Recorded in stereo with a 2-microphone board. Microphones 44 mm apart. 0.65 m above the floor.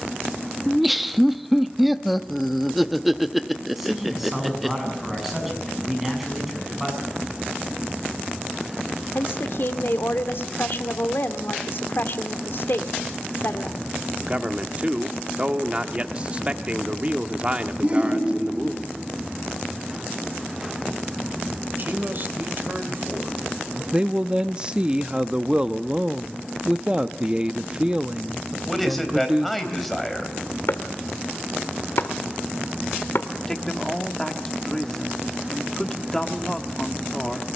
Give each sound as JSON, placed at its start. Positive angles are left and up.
{"t": 0.7, "sound": "laughter", "side_deg": 0, "distance_m": 0.6}
{"t": 3.8, "sound": "a man speaking", "side_deg": -5, "distance_m": 7.0}
{"t": 9.2, "sound": "a woman speaking", "side_deg": 55, "distance_m": 1.6}
{"t": 14.2, "sound": "a man speaking", "side_deg": -25, "distance_m": 1.2}
{"t": 17.8, "sound": "a shout", "side_deg": -35, "distance_m": 5.5}
{"t": 21.8, "sound": "a man speaking", "side_deg": -45, "distance_m": 3.0}
{"t": 23.9, "sound": "a man speaking", "side_deg": -20, "distance_m": 0.6}
{"t": 28.5, "sound": "a man speaking", "side_deg": 5, "distance_m": 3.0}
{"t": 30.7, "sound": "chopping", "side_deg": 65, "distance_m": 1.3}
{"t": 33.5, "sound": "a man speaking", "side_deg": 10, "distance_m": 1.7}